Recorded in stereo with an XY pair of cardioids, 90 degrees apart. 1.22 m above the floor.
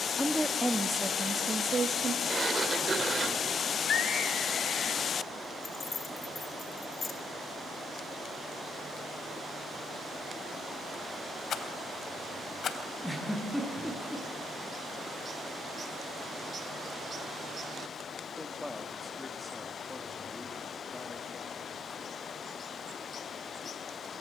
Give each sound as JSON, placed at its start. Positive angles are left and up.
{"t": 0.2, "sound": "a woman speaking", "azimuth_deg": 0, "distance_m": 2.5}
{"t": 2.2, "sound": "a sliding door", "azimuth_deg": -40, "distance_m": 2.5}
{"t": 3.7, "sound": "a scream", "azimuth_deg": 55, "distance_m": 6.5}
{"t": 5.6, "sound": "keys jangling", "azimuth_deg": 30, "distance_m": 4.5}
{"t": 11.5, "sound": "a rattle", "azimuth_deg": 60, "distance_m": 3.5}
{"t": 13.0, "sound": "a giggle", "azimuth_deg": 0, "distance_m": 9.5}
{"t": 18.4, "sound": "a man speaking", "azimuth_deg": 10, "distance_m": 3.0}